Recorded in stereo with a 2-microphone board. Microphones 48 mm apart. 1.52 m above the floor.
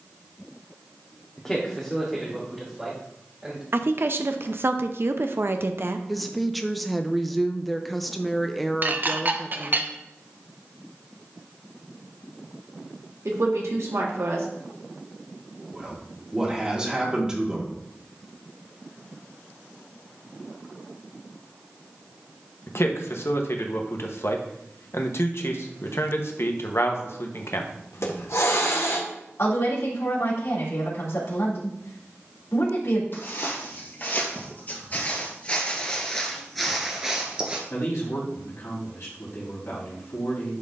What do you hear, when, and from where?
1.4 s a man speaking: 10° left (ahead or behind), 0.9 m; by 3.6 s 20° right (ahead or behind), 2.5 m
3.7 s a woman speaking: 55° right (ahead or behind), 0.6 m
6.1 s a woman speaking: centre (ahead or behind), 0.5 m
8.8 s dishes clattering: 40° right (ahead or behind), 0.6 m
13.2 s a woman speaking: 75° right (ahead or behind), 1.5 m
15.7 s a man speaking: 15° right (ahead or behind), 2 m
22.7 s a man speaking: 65° left (ahead or behind), 0.9 m
27.9 s a hiss: 80° left, 1.0 m
29.4 s a woman speaking: 70° left (ahead or behind), 2.5 m
33.1 s footsteps: 50° left (ahead or behind), 2.5 m; by 37.6 s 20° right (ahead or behind), 1.6 m
37.7 s a man speaking: 80° left, 3.5 m